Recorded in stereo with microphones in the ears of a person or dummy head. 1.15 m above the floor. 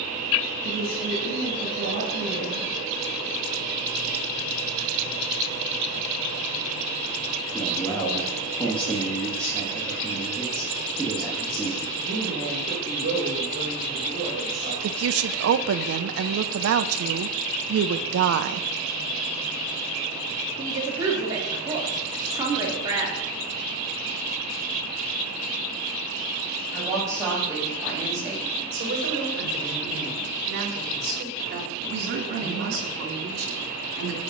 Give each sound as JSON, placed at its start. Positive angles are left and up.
{"t": 0.6, "sound": "a woman speaking", "side_deg": -45, "distance_m": 6.0}
{"t": 7.5, "sound": "a man speaking", "side_deg": 5, "distance_m": 1.8}
{"t": 12.0, "sound": "a woman speaking", "side_deg": -50, "distance_m": 4.5}
{"t": 14.8, "sound": "a woman speaking", "side_deg": -80, "distance_m": 0.7}
{"t": 20.6, "sound": "a woman speaking", "side_deg": -20, "distance_m": 3.0}
{"t": 26.7, "sound": "a woman speaking", "side_deg": -15, "distance_m": 6.0}
{"t": 28.7, "sound": "a woman speaking", "side_deg": -60, "distance_m": 4.5}
{"t": 31.9, "sound": "a woman speaking", "side_deg": -75, "distance_m": 2.5}